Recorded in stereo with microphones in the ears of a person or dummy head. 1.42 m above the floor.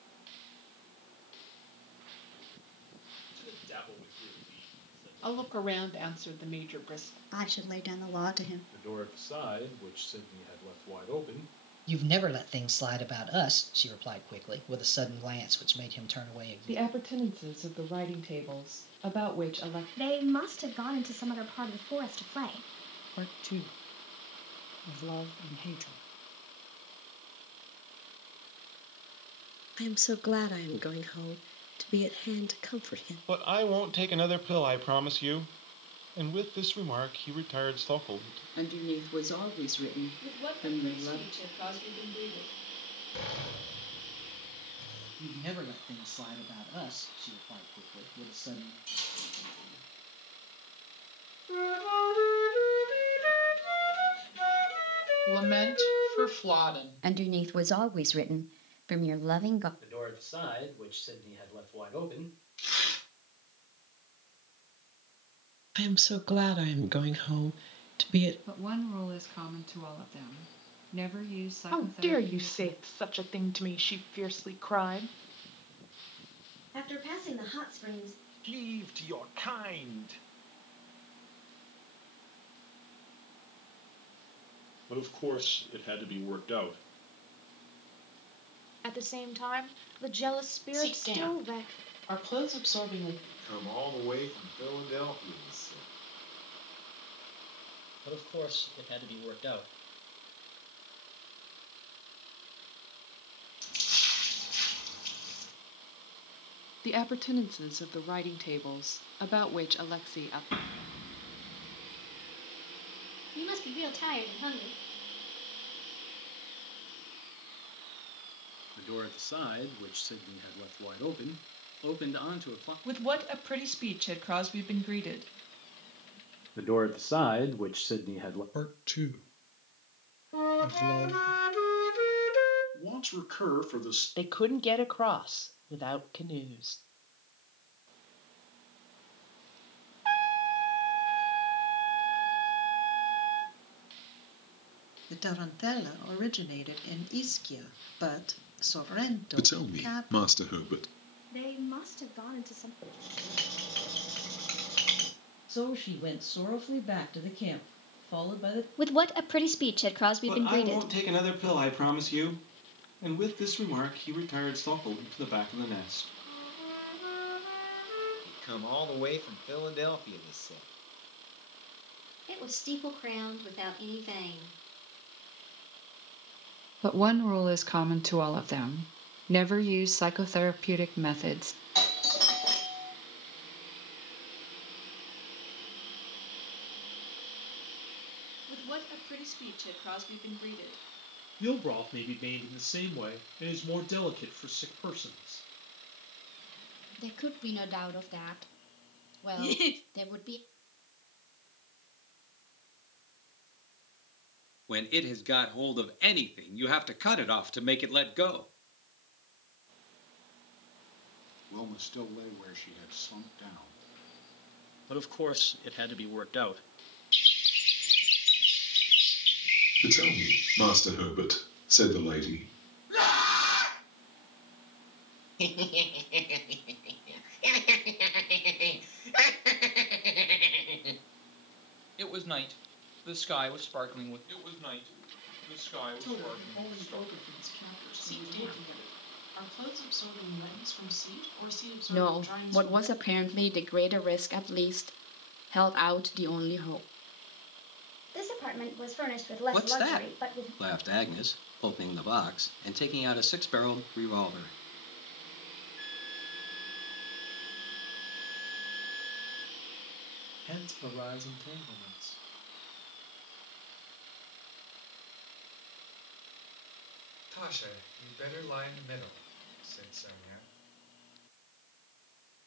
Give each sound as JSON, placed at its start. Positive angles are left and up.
{"t": 3.4, "sound": "a man speaking", "side_deg": 35, "distance_m": 5.5}
{"t": 5.2, "sound": "a woman speaking", "side_deg": 30, "distance_m": 1.5}
{"t": 7.3, "sound": "a woman speaking", "side_deg": 65, "distance_m": 1.1}
{"t": 8.7, "sound": "a man speaking", "side_deg": 25, "distance_m": 2.0}
{"t": 11.9, "sound": "a man speaking", "side_deg": -25, "distance_m": 0.7}
{"t": 16.7, "sound": "a woman speaking", "side_deg": -5, "distance_m": 1.1}
{"t": 20.0, "sound": "a woman speaking", "side_deg": -10, "distance_m": 1.6}
{"t": 23.2, "sound": "a man speaking", "side_deg": 45, "distance_m": 0.6}
{"t": 29.8, "sound": "a woman speaking", "side_deg": 60, "distance_m": 0.7}
{"t": 33.3, "sound": "a man speaking", "side_deg": -35, "distance_m": 0.6}
{"t": 38.5, "sound": "a woman speaking", "side_deg": 75, "distance_m": 1.8}
{"t": 40.2, "sound": "a woman speaking", "side_deg": 40, "distance_m": 5.5}
{"t": 43.1, "sound": "a sliding door", "side_deg": 70, "distance_m": 1.3}
{"t": 45.2, "sound": "a man speaking", "side_deg": -5, "distance_m": 1.5}
{"t": 48.9, "sound": "a dropped coin", "side_deg": 35, "distance_m": 5.5}
{"t": 51.5, "sound": "a flute", "side_deg": 35, "distance_m": 6.0}
{"t": 55.3, "sound": "a woman speaking", "side_deg": 85, "distance_m": 2.5}
{"t": 57.0, "sound": "a woman speaking", "side_deg": -55, "distance_m": 0.6}
{"t": 59.8, "sound": "a man speaking", "side_deg": 25, "distance_m": 4.5}
{"t": 62.6, "sound": "tearing paper", "side_deg": 65, "distance_m": 1.7}
{"t": 65.8, "sound": "a woman speaking", "side_deg": -35, "distance_m": 0.8}
{"t": 68.5, "sound": "a woman speaking", "side_deg": -5, "distance_m": 1.8}
{"t": 71.7, "sound": "a woman speaking", "side_deg": 5, "distance_m": 0.9}
{"t": 76.7, "sound": "a woman speaking", "side_deg": 10, "distance_m": 3.5}
{"t": 78.4, "sound": "a man speaking", "side_deg": -5, "distance_m": 0.9}
{"t": 84.9, "sound": "a man speaking", "side_deg": 25, "distance_m": 1.2}
{"t": 88.8, "sound": "a woman speaking", "side_deg": 5, "distance_m": 0.9}
{"t": 90.7, "sound": "a woman speaking", "side_deg": 30, "distance_m": 5.5}
{"t": 93.2, "sound": "a man speaking", "side_deg": 60, "distance_m": 3.5}
{"t": 98.0, "sound": "a man speaking", "side_deg": 60, "distance_m": 1.0}
{"t": 103.6, "sound": "a splash", "side_deg": 85, "distance_m": 3.5}
{"t": 106.8, "sound": "a woman speaking", "side_deg": 60, "distance_m": 0.7}
{"t": 110.5, "sound": "an explosion", "side_deg": 40, "distance_m": 1.3}
{"t": 113.3, "sound": "a woman speaking", "side_deg": 50, "distance_m": 2.5}
{"t": 118.8, "sound": "a man speaking", "side_deg": 70, "distance_m": 1.1}
{"t": 122.8, "sound": "a woman speaking", "side_deg": -5, "distance_m": 1.4}
{"t": 126.6, "sound": "a man speaking", "side_deg": 20, "distance_m": 0.7}
{"t": 128.5, "sound": "a man speaking", "side_deg": 50, "distance_m": 0.9}
{"t": 130.3, "sound": "a flute", "side_deg": 60, "distance_m": 1.1}
{"t": 132.7, "sound": "a man speaking", "side_deg": 70, "distance_m": 2.5}
{"t": 134.2, "sound": "a woman speaking", "side_deg": 25, "distance_m": 0.7}
{"t": 140.1, "sound": "a trumpet", "side_deg": -30, "distance_m": 0.7}
{"t": 145.1, "sound": "a woman speaking", "side_deg": 80, "distance_m": 1.3}
{"t": 149.3, "sound": "a man speaking", "side_deg": 70, "distance_m": 0.7}
{"t": 151.3, "sound": "a woman speaking", "side_deg": 50, "distance_m": 1.8}
{"t": 152.8, "sound": "writing", "side_deg": 15, "distance_m": 2.5}
{"t": 155.5, "sound": "a woman speaking", "side_deg": 60, "distance_m": 1.3}
{"t": 158.8, "sound": "a woman speaking", "side_deg": 30, "distance_m": 0.6}
{"t": 160.3, "sound": "a man speaking", "side_deg": 55, "distance_m": 2.0}
{"t": 166.3, "sound": "a flute", "side_deg": 80, "distance_m": 1.9}
{"t": 168.2, "sound": "a man speaking", "side_deg": 60, "distance_m": 0.9}
{"t": 172.3, "sound": "a woman speaking", "side_deg": 60, "distance_m": 3.5}
{"t": 176.8, "sound": "a woman speaking", "side_deg": -20, "distance_m": 0.6}
{"t": 181.8, "sound": "a doorbell", "side_deg": 15, "distance_m": 2.0}
{"t": 188.5, "sound": "a woman speaking", "side_deg": 75, "distance_m": 3.0}
{"t": 191.4, "sound": "a man speaking", "side_deg": 65, "distance_m": 0.9}
{"t": 197.0, "sound": "a woman speaking", "side_deg": 75, "distance_m": 1.3}
{"t": 199.4, "sound": "a giggle", "side_deg": 65, "distance_m": 0.6}
{"t": 204.7, "sound": "a man speaking", "side_deg": 60, "distance_m": 0.7}
{"t": 211.5, "sound": "a man speaking", "side_deg": 80, "distance_m": 1.5}
{"t": 214.9, "sound": "a man speaking", "side_deg": 65, "distance_m": 0.5}
{"t": 217.1, "sound": "a bird", "side_deg": 60, "distance_m": 0.8}
{"t": 219.8, "sound": "a man speaking", "side_deg": 80, "distance_m": 3.5}
{"t": 222.9, "sound": "a scream", "side_deg": 75, "distance_m": 1.8}
{"t": 225.4, "sound": "laughter", "side_deg": 80, "distance_m": 1.8}
{"t": 232.0, "sound": "a man speaking", "side_deg": 5, "distance_m": 1.5}
{"t": 234.3, "sound": "a man speaking", "side_deg": 10, "distance_m": 3.5}
{"t": 236.0, "sound": "a woman speaking", "side_deg": 70, "distance_m": 2.5}
{"t": 238.0, "sound": "a woman speaking", "side_deg": 85, "distance_m": 3.5}
{"t": 241.9, "sound": "a woman speaking", "side_deg": 60, "distance_m": 0.7}
{"t": 248.1, "sound": "a woman speaking", "side_deg": 15, "distance_m": 2.5}
{"t": 249.5, "sound": "a man speaking", "side_deg": 75, "distance_m": 1.0}
{"t": 255.8, "sound": "a flute", "side_deg": 80, "distance_m": 2.5}
{"t": 260.4, "sound": "a man speaking", "side_deg": 40, "distance_m": 2.0}
{"t": 267.3, "sound": "a man speaking", "side_deg": 80, "distance_m": 4.0}